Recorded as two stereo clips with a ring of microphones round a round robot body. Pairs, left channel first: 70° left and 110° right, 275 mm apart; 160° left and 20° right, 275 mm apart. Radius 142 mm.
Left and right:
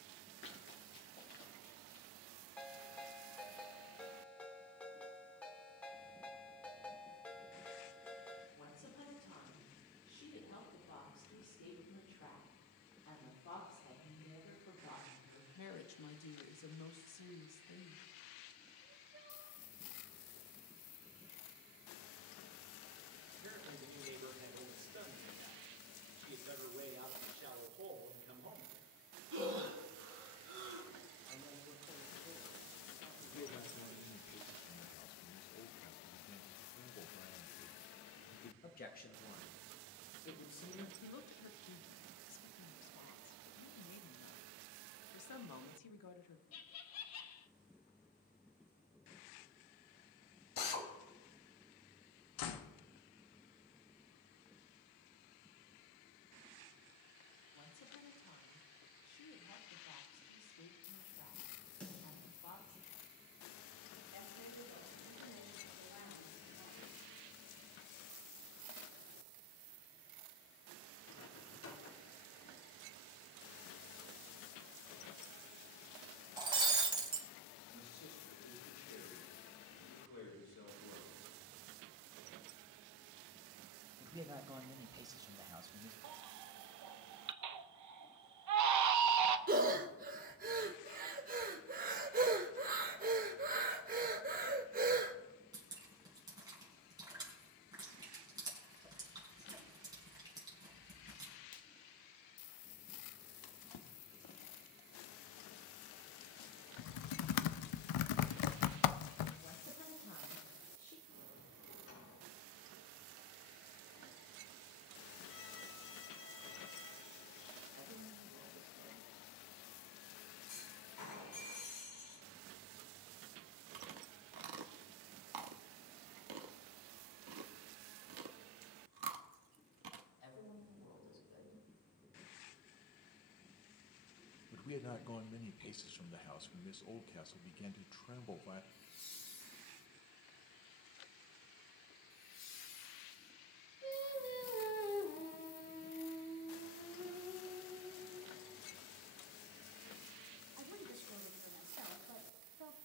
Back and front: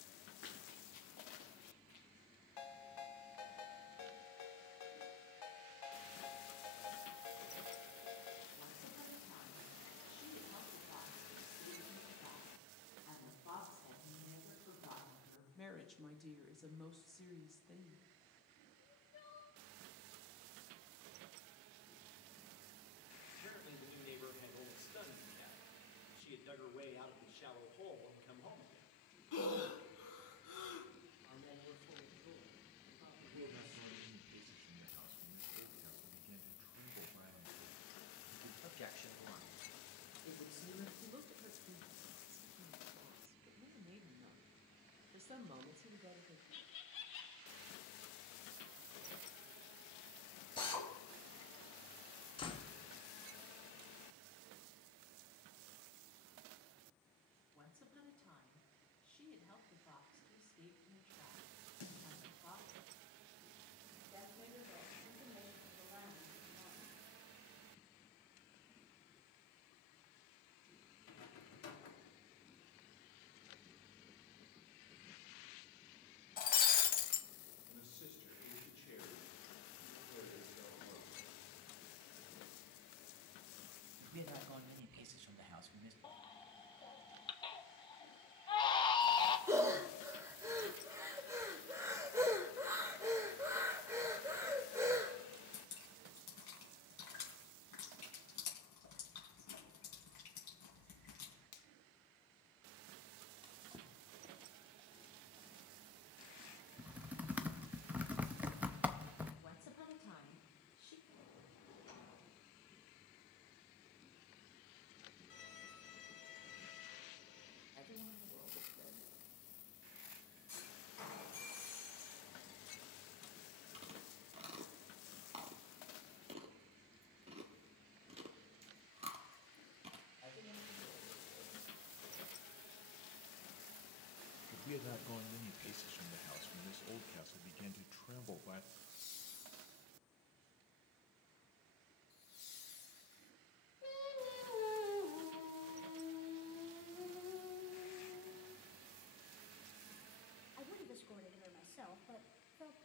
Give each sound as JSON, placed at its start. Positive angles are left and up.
{"t": 0.4, "sound": "running footsteps", "azimuth_deg": 120, "distance_m": 4.5}
{"t": 2.6, "sound": "a ringtone", "azimuth_deg": 155, "distance_m": 1.6}
{"t": 8.6, "sound": "a woman speaking", "azimuth_deg": 110, "distance_m": 3.5}
{"t": 15.6, "sound": "a woman speaking", "azimuth_deg": 70, "distance_m": 1.1}
{"t": 18.8, "sound": "crying", "azimuth_deg": -170, "distance_m": 3.0}
{"t": 23.3, "sound": "a man speaking", "azimuth_deg": -160, "distance_m": 2.5}
{"t": 29.3, "sound": "breathing", "azimuth_deg": -160, "distance_m": 2.0}
{"t": 31.2, "sound": "a man speaking", "azimuth_deg": 140, "distance_m": 3.5}
{"t": 33.2, "sound": "a man speaking", "azimuth_deg": 15, "distance_m": 0.8}
{"t": 38.6, "sound": "a man speaking", "azimuth_deg": 125, "distance_m": 1.2}
{"t": 41.0, "sound": "a woman speaking", "azimuth_deg": 45, "distance_m": 1.0}
{"t": 46.5, "sound": "laughter", "azimuth_deg": 110, "distance_m": 1.1}
{"t": 50.6, "sound": "a drill", "azimuth_deg": 85, "distance_m": 2.0}
{"t": 52.4, "sound": "a door slam", "azimuth_deg": 85, "distance_m": 0.9}
{"t": 57.5, "sound": "a woman speaking", "azimuth_deg": 70, "distance_m": 1.8}
{"t": 61.8, "sound": "a snare drum", "azimuth_deg": 155, "distance_m": 3.0}
{"t": 64.1, "sound": "a woman speaking", "azimuth_deg": 60, "distance_m": 6.0}
{"t": 71.1, "sound": "a rattle", "azimuth_deg": 115, "distance_m": 1.8}
{"t": 76.4, "sound": "breaking glass", "azimuth_deg": -175, "distance_m": 0.8}
{"t": 77.7, "sound": "a man speaking", "azimuth_deg": 100, "distance_m": 3.5}
{"t": 84.0, "sound": "a man speaking", "azimuth_deg": -35, "distance_m": 0.9}
{"t": 86.0, "sound": "a baby crying", "azimuth_deg": -130, "distance_m": 0.7}
{"t": 89.5, "sound": "breathing", "azimuth_deg": -95, "distance_m": 0.6}
{"t": 95.5, "sound": "dripping", "azimuth_deg": 170, "distance_m": 4.0}
{"t": 101.5, "sound": "a finger snap", "azimuth_deg": 125, "distance_m": 1.3}
{"t": 103.4, "sound": "a drawer", "azimuth_deg": 50, "distance_m": 0.9}
{"t": 106.8, "sound": "typing on a keyboard", "azimuth_deg": 60, "distance_m": 0.5}
{"t": 109.4, "sound": "a woman speaking", "azimuth_deg": 130, "distance_m": 1.3}
{"t": 111.1, "sound": "a bell", "azimuth_deg": 80, "distance_m": 7.0}
{"t": 115.3, "sound": "a violin", "azimuth_deg": 110, "distance_m": 1.5}
{"t": 117.7, "sound": "a woman speaking", "azimuth_deg": -150, "distance_m": 1.2}
{"t": 120.5, "sound": "a clunk", "azimuth_deg": 75, "distance_m": 6.5}
{"t": 123.7, "sound": "chewing", "azimuth_deg": -95, "distance_m": 0.9}
{"t": 130.2, "sound": "a woman speaking", "azimuth_deg": 85, "distance_m": 5.5}
{"t": 134.5, "sound": "a man speaking", "azimuth_deg": 120, "distance_m": 0.6}
{"t": 138.7, "sound": "laughter", "azimuth_deg": 140, "distance_m": 2.5}
{"t": 142.1, "sound": "laughter", "azimuth_deg": 105, "distance_m": 1.7}
{"t": 143.8, "sound": "singing", "azimuth_deg": 125, "distance_m": 2.0}
{"t": 150.6, "sound": "a woman speaking", "azimuth_deg": -120, "distance_m": 1.4}